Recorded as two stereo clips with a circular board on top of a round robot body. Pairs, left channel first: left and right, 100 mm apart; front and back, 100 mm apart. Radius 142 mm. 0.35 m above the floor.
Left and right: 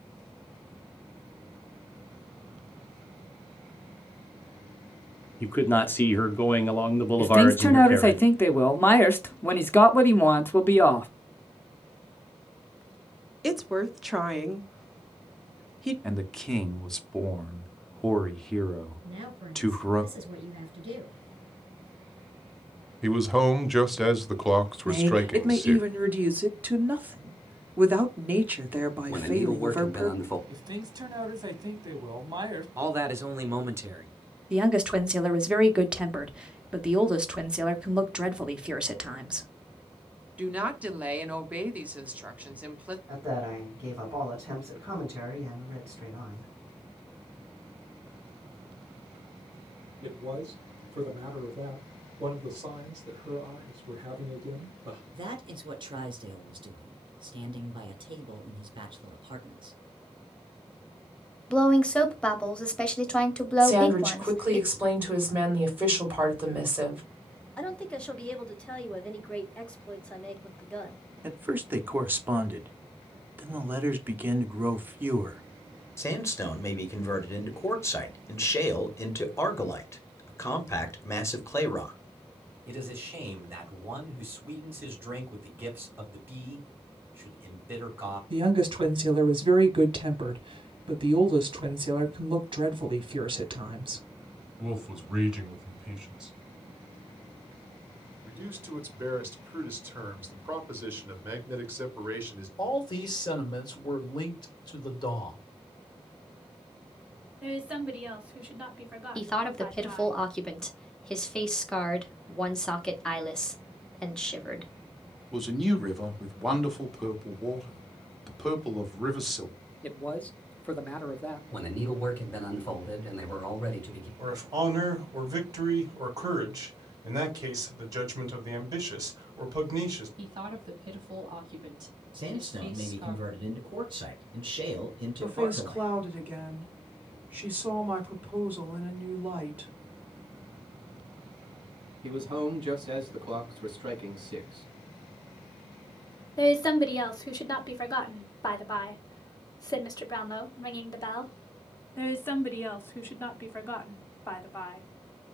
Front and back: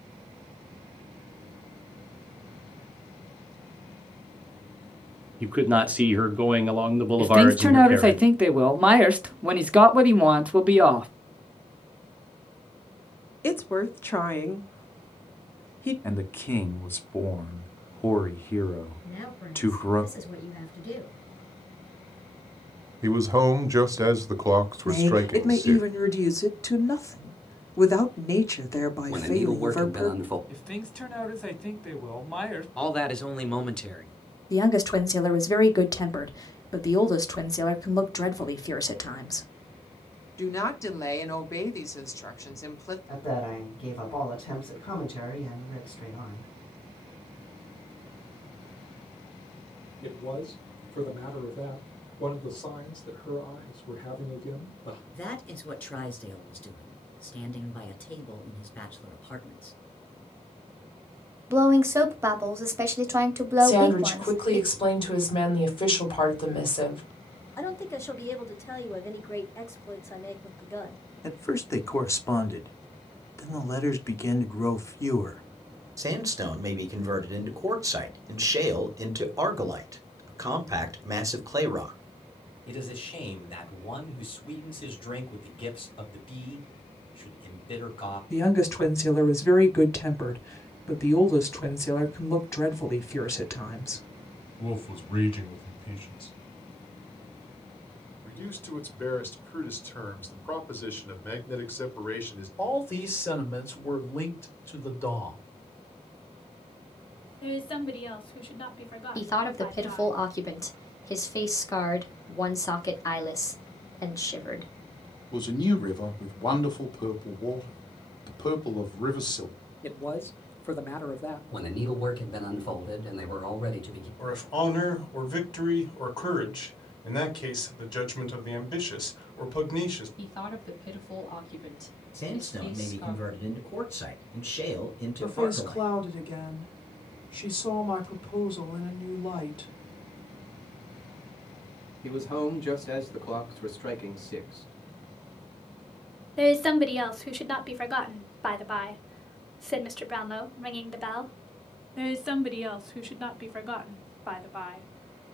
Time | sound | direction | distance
5.4 | a man speaking | 125° left | 0.8 m
7.2 | a man speaking | 120° left | 0.9 m
13.4 | a woman speaking | 5° right | 0.9 m
16.0 | a man speaking | 15° left | 0.9 m
19.0 | a woman speaking | 55° right | 3 m
23.0 | a man speaking | 175° right | 0.9 m
24.9 | a woman speaking | 30° right | 1.0 m
29.1 | a man speaking | 130° left | 1.3 m
30.5 | a man speaking | 80° right | 1.4 m
32.8 | a man speaking | 70° right | 0.9 m
34.5 | a woman speaking | 15° right | 1.1 m
40.4 | a woman speaking | 25° right | 1.0 m
43.1 | a man speaking | 20° right | 3 m
50.0 | a man speaking | 35° right | 2.5 m
55.1 | a man speaking | 70° right | 2.0 m
61.5 | a woman speaking | 160° left | 1.3 m
63.6 | a woman speaking | 20° right | 2.5 m
67.6 | a woman speaking | 25° left | 1.4 m
71.2 | a man speaking | 35° right | 1.0 m
76.0 | a man speaking | 140° left | 1.3 m
82.7 | a man speaking | 20° right | 2.5 m
88.3 | a woman speaking | 60° right | 1.8 m
94.6 | a man speaking | 5° right | 2.5 m
98.2 | a man speaking | 45° right | 1.6 m
102.6 | a man speaking | 60° left | 1.8 m
107.4 | a woman speaking | 15° right | 2 m
109.2 | a woman speaking | 15° left | 1.3 m
115.3 | a man speaking | straight ahead | 1.6 m
119.8 | a man speaking | 35° left | 0.8 m
121.5 | a man speaking | 25° left | 2.0 m
124.2 | a man speaking | 40° right | 2.5 m
130.2 | a woman speaking | 50° right | 2.5 m
132.1 | a man speaking | 60° right | 2 m
135.2 | a woman speaking | 20° right | 2 m
142.0 | a man speaking | 50° right | 2.5 m
146.4 | a woman speaking | 90° left | 1.5 m
152.0 | a woman speaking | 100° left | 1.3 m